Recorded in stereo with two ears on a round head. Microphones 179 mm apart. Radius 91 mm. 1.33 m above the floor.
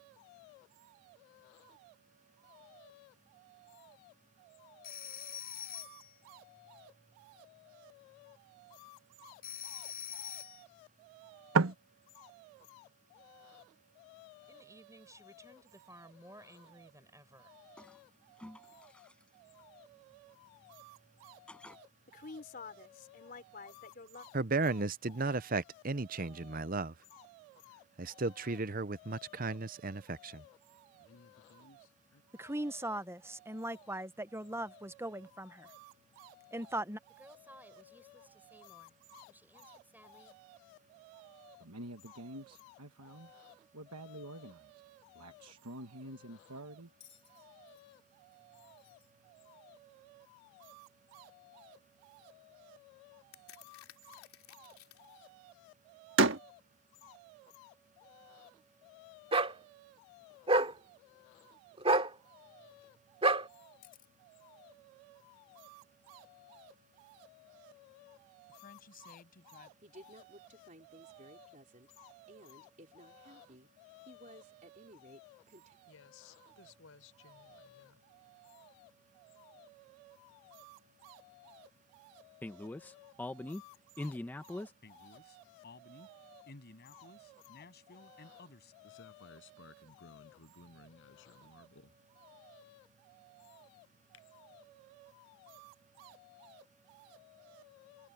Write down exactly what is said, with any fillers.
She returned to the farm more angry than ever. The queen saw this, and likewise that your love... Her barrenness did not affect any change in my love. I still treated her with much kindness and affection. The queen saw this, and likewise that your love was going from her, and thought not... The girl saw it was useless to say more, so she answered sadly. But many of the gangs, I found, were badly organized. Lacked strong hands and authority. French essayed to drive. He did not look to find things very pleasant, and, if not happy, he was, at any rate, content. Yes, this was genuine, yeah. Saint Louis, Albany, Indianapolis, Saint Louis, Albany, Indianapolis, Nashville, and others. The sapphire spark had grown to a glimmering azure marble.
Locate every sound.
4.8 s a phone ringing: 50° left (ahead or behind)
11.6 s knocking: 65° right (ahead or behind)
14.5 s a woman speaking: 15° right (ahead or behind)
17.8 s a toilet flushing: 5° left (ahead or behind)
22.1 s a woman speaking: 45° left (ahead or behind)
24.3 s a man speaking: 40° right (ahead or behind)
30.9 s a man speaking: 80° left
32.3 s a woman speaking: 15° right (ahead or behind)
37.1 s a woman speaking: 10° right (ahead or behind)
41.6 s a man speaking: 85° right
47.0 s a bell: 30° left (ahead or behind)
53.3 s a crack: 70° left (ahead or behind)
56.2 s a door slam: 70° right (ahead or behind)
59.3 s a dog barking: 30° right (ahead or behind)
63.8 s a camera shutter: 50° left (ahead or behind)
68.5 s a woman speaking: 50° left (ahead or behind)
69.8 s a woman speaking: 35° right (ahead or behind)
75.9 s a woman speaking: 80° left
82.4 s a man speaking: 10° left (ahead or behind)
84.8 s a man speaking: 55° left (ahead or behind)
88.8 s a man speaking: 70° left (ahead or behind)
94.1 s a finger snap: 80° left